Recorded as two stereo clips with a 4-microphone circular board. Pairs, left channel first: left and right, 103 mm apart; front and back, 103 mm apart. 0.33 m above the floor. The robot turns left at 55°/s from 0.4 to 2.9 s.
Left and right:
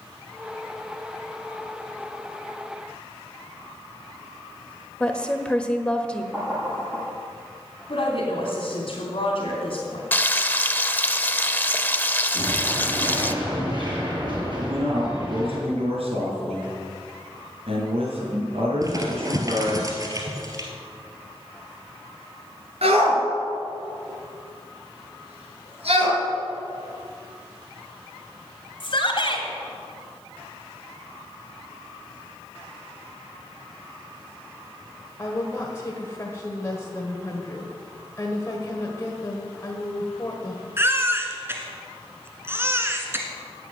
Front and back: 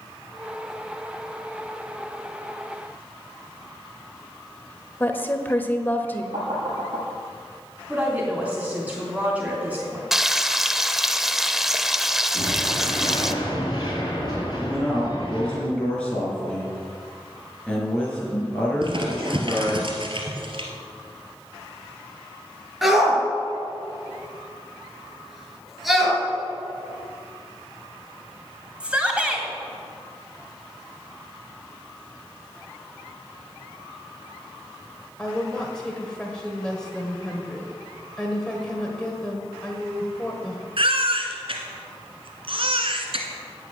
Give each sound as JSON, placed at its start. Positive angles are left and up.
{"t": 5.0, "sound": "a woman speaking", "azimuth_deg": 30, "distance_m": 1.0}
{"t": 6.3, "sound": "knocking", "azimuth_deg": -170, "distance_m": 6.5}
{"t": 7.9, "sound": "a woman speaking", "azimuth_deg": 105, "distance_m": 3.0}
{"t": 10.1, "sound": "frying", "azimuth_deg": 100, "distance_m": 0.6}
{"t": 12.3, "sound": "an explosion", "azimuth_deg": -50, "distance_m": 6.0}
{"t": 14.6, "sound": "a man speaking", "azimuth_deg": -80, "distance_m": 4.5}
{"t": 18.8, "sound": "crumpling", "azimuth_deg": -145, "distance_m": 2.0}
{"t": 22.8, "sound": "a shout", "azimuth_deg": -90, "distance_m": 4.5}
{"t": 28.8, "sound": "a shout", "azimuth_deg": 105, "distance_m": 2.5}
{"t": 35.2, "sound": "a woman speaking", "azimuth_deg": 70, "distance_m": 1.6}
{"t": 40.8, "sound": "a baby crying", "azimuth_deg": -155, "distance_m": 1.5}